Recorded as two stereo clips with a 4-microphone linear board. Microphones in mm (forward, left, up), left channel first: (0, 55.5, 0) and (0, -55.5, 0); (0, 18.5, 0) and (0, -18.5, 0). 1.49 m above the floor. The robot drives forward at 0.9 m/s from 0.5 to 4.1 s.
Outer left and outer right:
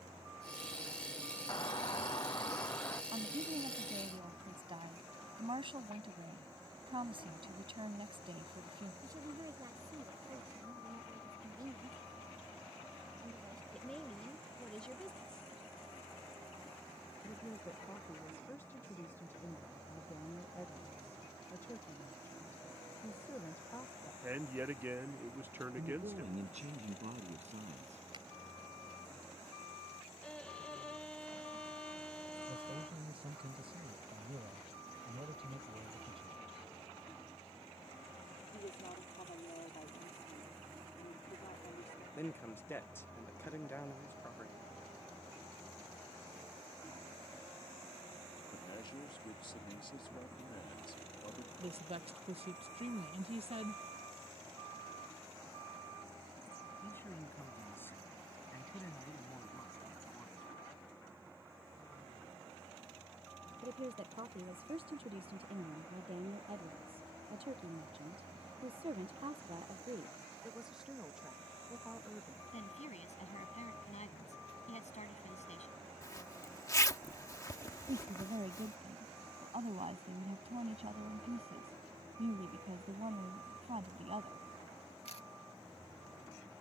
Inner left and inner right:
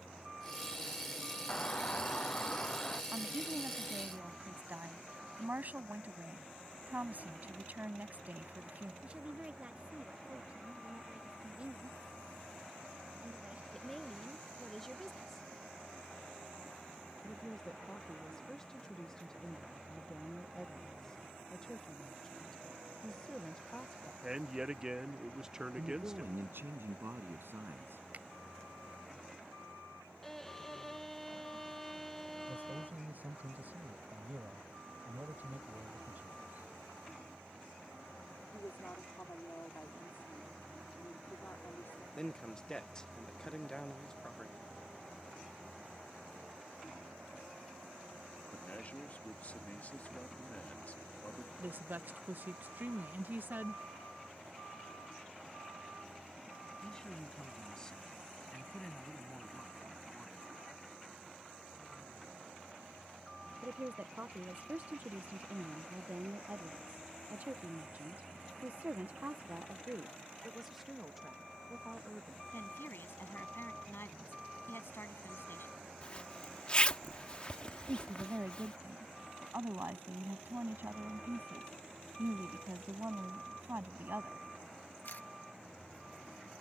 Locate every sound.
1.5 s a doorbell: 35° left (ahead or behind); by 3.0 s 25° left (ahead or behind)
3.1 s a woman speaking: 45° right (ahead or behind); by 8.9 s 50° right (ahead or behind)
9.0 s a woman speaking: 35° right (ahead or behind)
13.7 s a woman speaking: 5° left (ahead or behind)
17.2 s a woman speaking: 20° left (ahead or behind)
24.2 s a man speaking: 20° right (ahead or behind)
25.8 s a man speaking: 85° right
28.1 s a finger snap: 45° right (ahead or behind)
30.2 s a violin: 10° left (ahead or behind)
32.5 s a man speaking: 55° right (ahead or behind)
38.5 s a woman speaking: 70° left (ahead or behind)
42.2 s a man speaking: 20° left (ahead or behind)
48.5 s a man speaking: 45° left (ahead or behind)
51.6 s a woman speaking: 60° right (ahead or behind)
56.8 s a man speaking: 20° left (ahead or behind)
63.6 s a woman speaking: 55° right (ahead or behind)
70.4 s a woman speaking: 5° right (ahead or behind)
72.5 s a woman speaking: 85° left
76.0 s a zipper: 30° left (ahead or behind)
77.9 s a woman speaking: 65° right (ahead or behind)
85.0 s a camera shutter: 60° left (ahead or behind)